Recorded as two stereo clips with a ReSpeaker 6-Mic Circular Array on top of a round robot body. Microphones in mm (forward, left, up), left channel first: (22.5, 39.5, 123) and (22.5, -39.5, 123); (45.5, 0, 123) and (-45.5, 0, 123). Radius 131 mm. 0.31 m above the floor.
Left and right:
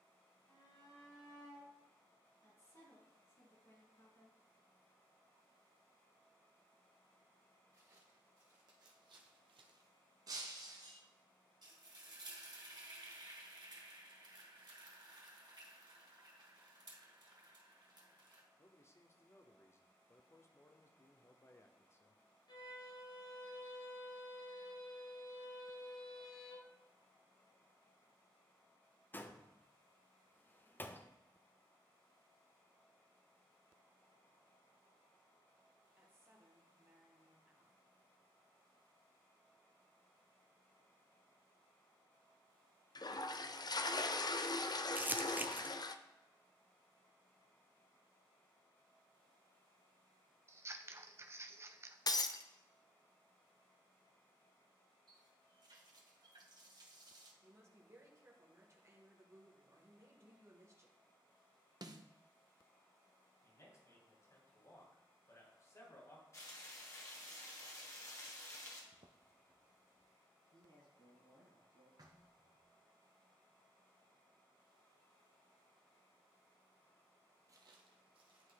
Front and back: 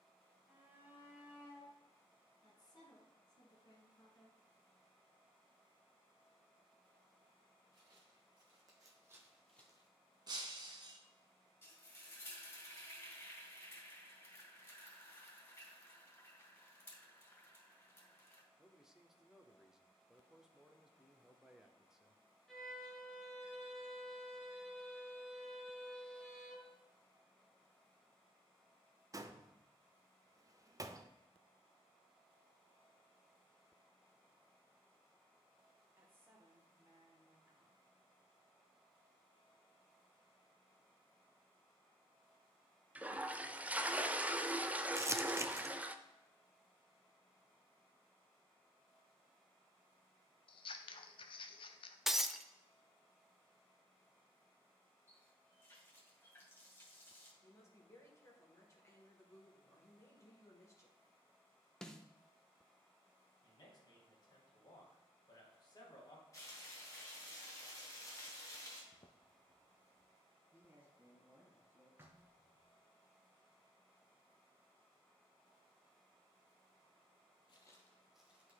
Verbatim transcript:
That's settled, said the grandfather. Nobody seems to know the reason, but of course Mortem is being held by Atkinson. At seven, Marion went out. You must be very careful not to anger the ruler, or he may do you a mischief. He next made an attempt to walk, but after several up. He has been wonderful.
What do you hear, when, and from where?
0.5 s a shout: 110° left, 3 m; by 1.7 s 105° left, 4 m
2.4 s a woman speaking: 40° left, 3.5 m
7.7 s footsteps: 140° right, 2.5 m; by 9.9 s 35° right, 0.7 m
10.3 s breaking glass: 135° right, 0.9 m
11.6 s frying: 65° right, 3 m
18.6 s a man speaking: 100° left, 1.0 m
22.5 s a violin: 85° left, 1.4 m
29.1 s a door slam: 145° left, 0.7 m
36.0 s a woman speaking: 130° right, 1.6 m
43.0 s a toilet flushing: 105° left, 0.6 m
45.0 s crumpling: 145° right, 0.7 m
50.5 s scissors: 30° right, 0.5 m
52.1 s breaking glass: 95° left, 0.6 m
55.1 s a running tap: 65° right, 1.9 m
57.4 s a woman speaking: 45° right, 1.8 m
61.8 s a snare drum: 80° right, 0.8 m
63.4 s a man speaking: 40° left, 2.5 m
66.3 s frying: 50° left, 1.9 m
68.9 s footsteps: 75° right, 0.7 m; by 70.1 s straight ahead, 1.6 m
70.5 s a man speaking: 115° left, 3 m
72.0 s knocking: 115° right, 1.3 m
77.5 s footsteps: 40° right, 0.8 m; by 78.5 s 105° right, 1.7 m